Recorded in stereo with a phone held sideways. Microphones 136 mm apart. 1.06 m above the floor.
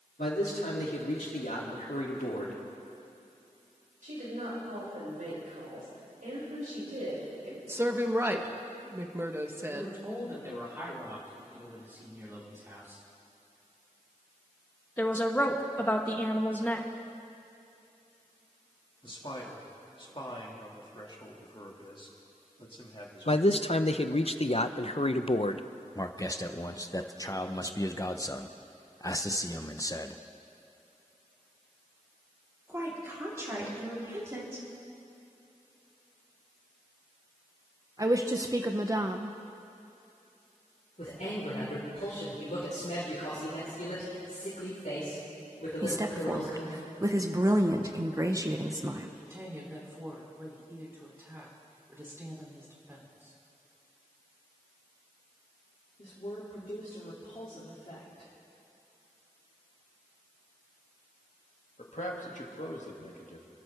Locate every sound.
0.2 s a man speaking: 80° left, 2.5 m
4.0 s a woman speaking: 80° right, 6.5 m
7.7 s a woman speaking: 15° right (ahead or behind), 1.0 m
9.7 s a man speaking: 20° right (ahead or behind), 3.5 m
15.0 s a woman speaking: 15° left (ahead or behind), 1.1 m
19.0 s a man speaking: 35° left (ahead or behind), 1.9 m
23.3 s a man speaking: 50° left (ahead or behind), 0.6 m
25.9 s a man speaking: 25° left (ahead or behind), 0.6 m
32.7 s a woman speaking: 20° right (ahead or behind), 3 m
38.0 s a woman speaking: 25° right (ahead or behind), 0.6 m
41.0 s a man speaking: 60° left (ahead or behind), 4 m
45.8 s a woman speaking: 25° right (ahead or behind), 0.8 m
49.2 s a woman speaking: 15° right (ahead or behind), 2.5 m
56.0 s a woman speaking: 45° left (ahead or behind), 2.5 m
61.8 s a man speaking: 65° left (ahead or behind), 2.0 m